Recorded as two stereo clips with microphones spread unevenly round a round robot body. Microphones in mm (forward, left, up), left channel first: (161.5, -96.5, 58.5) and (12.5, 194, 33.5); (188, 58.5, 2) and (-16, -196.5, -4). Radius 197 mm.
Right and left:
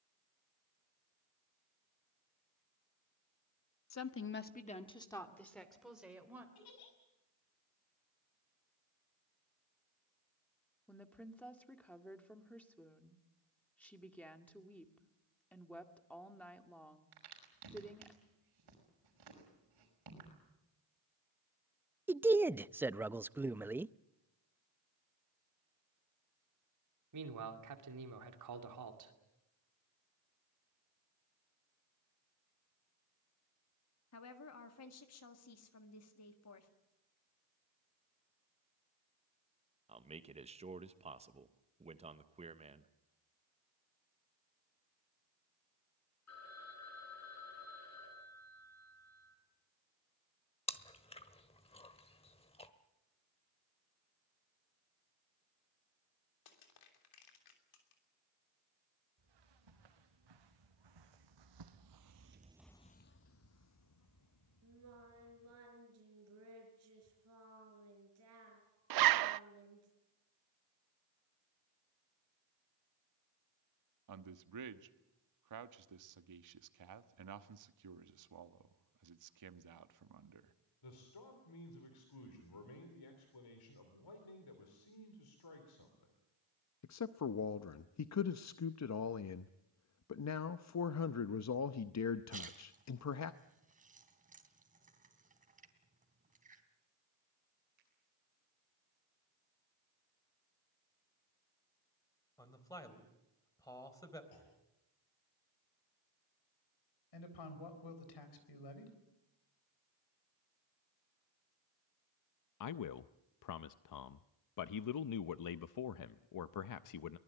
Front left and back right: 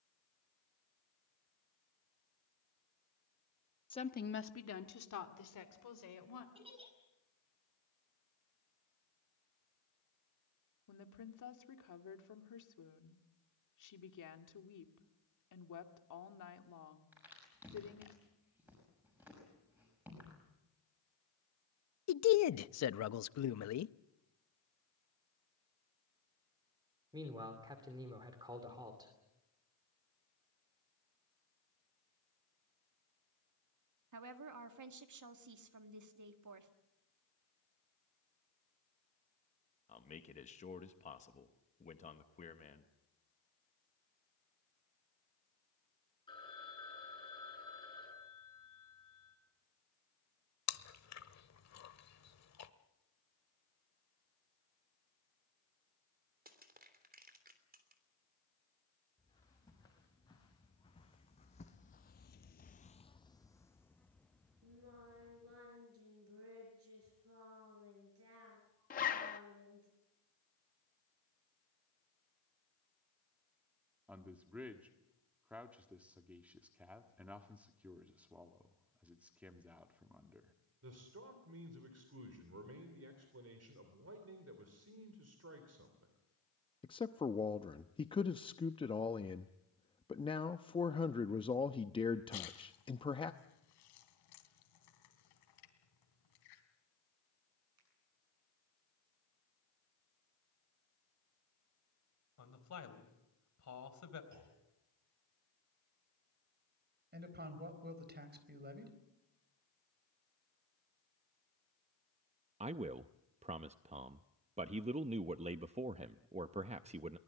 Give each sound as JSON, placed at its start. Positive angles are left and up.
{"t": 3.9, "sound": "a woman speaking", "azimuth_deg": -25, "distance_m": 1.2}
{"t": 6.5, "sound": "a giggle", "azimuth_deg": -55, "distance_m": 5.5}
{"t": 10.9, "sound": "a woman speaking", "azimuth_deg": 25, "distance_m": 2.0}
{"t": 17.1, "sound": "a crack", "azimuth_deg": 145, "distance_m": 5.5}
{"t": 22.1, "sound": "a man speaking", "azimuth_deg": 40, "distance_m": 0.5}
{"t": 27.1, "sound": "a man speaking", "azimuth_deg": 150, "distance_m": 2.5}
{"t": 34.1, "sound": "a woman speaking", "azimuth_deg": -110, "distance_m": 1.8}
{"t": 39.9, "sound": "a man speaking", "azimuth_deg": 90, "distance_m": 1.1}
{"t": 46.3, "sound": "a phone ringing", "azimuth_deg": -25, "distance_m": 8.5}
{"t": 50.7, "sound": "chewing", "azimuth_deg": 10, "distance_m": 1.4}
{"t": 56.5, "sound": "crushing", "azimuth_deg": -65, "distance_m": 3.0}
{"t": 59.2, "sound": "footsteps", "azimuth_deg": 135, "distance_m": 5.0}
{"t": 64.6, "sound": "singing", "azimuth_deg": 170, "distance_m": 6.0}
{"t": 68.9, "sound": "a zipper", "azimuth_deg": 120, "distance_m": 0.5}
{"t": 74.1, "sound": "a man speaking", "azimuth_deg": 145, "distance_m": 1.1}
{"t": 80.8, "sound": "a man speaking", "azimuth_deg": -85, "distance_m": 3.0}
{"t": 86.8, "sound": "a man speaking", "azimuth_deg": -25, "distance_m": 0.8}
{"t": 92.3, "sound": "a splash", "azimuth_deg": 50, "distance_m": 3.0}
{"t": 97.8, "sound": "a finger snap", "azimuth_deg": -175, "distance_m": 8.0}
{"t": 102.4, "sound": "a man speaking", "azimuth_deg": 15, "distance_m": 4.0}
{"t": 104.3, "sound": "a clunk", "azimuth_deg": -95, "distance_m": 7.5}
{"t": 107.1, "sound": "a man speaking", "azimuth_deg": -70, "distance_m": 4.0}
{"t": 112.6, "sound": "a man speaking", "azimuth_deg": -60, "distance_m": 0.6}